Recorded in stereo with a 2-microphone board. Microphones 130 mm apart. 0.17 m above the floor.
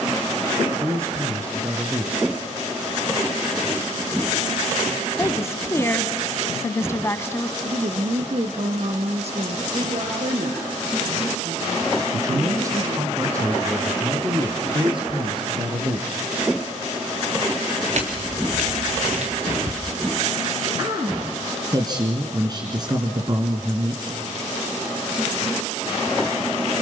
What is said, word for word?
It is clear that this is actually to be immediately going on in this room. It is clear. The tremendously complex nature of the property of phase past that of it. Ah! said she when she discovered the bone of her meat.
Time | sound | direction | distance
0.7 | a man speaking | 20° right (ahead or behind) | 2.0 m
5.2 | a woman speaking | 20° left (ahead or behind) | 1.1 m
7.6 | a woman speaking | 55° right (ahead or behind) | 1.7 m
9.7 | a woman speaking | 55° right (ahead or behind) | 4 m
12.1 | a man speaking | 25° right (ahead or behind) | 2 m
14.7 | a man speaking | 35° right (ahead or behind) | 3 m
17.9 | a camera shutter | 60° right (ahead or behind) | 3 m
20.8 | a man speaking | 30° right (ahead or behind) | 2.5 m